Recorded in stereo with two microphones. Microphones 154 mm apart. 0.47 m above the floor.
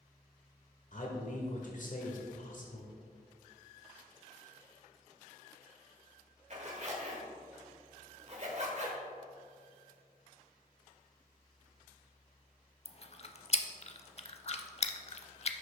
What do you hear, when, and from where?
0.9 s a man speaking: 60° left (ahead or behind), 1.3 m
6.5 s a zipper: 50° right (ahead or behind), 1.4 m
12.8 s chewing: 45° left (ahead or behind), 0.5 m